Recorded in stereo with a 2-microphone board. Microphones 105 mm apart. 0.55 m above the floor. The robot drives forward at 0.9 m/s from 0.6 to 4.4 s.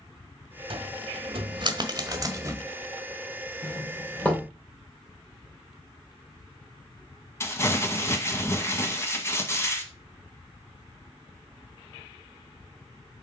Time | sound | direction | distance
0.7 | a cupboard door | 50° right (ahead or behind) | 0.9 m
3.6 | a doorbell | 15° left (ahead or behind) | 2 m
7.4 | crumpling | 25° left (ahead or behind) | 1.3 m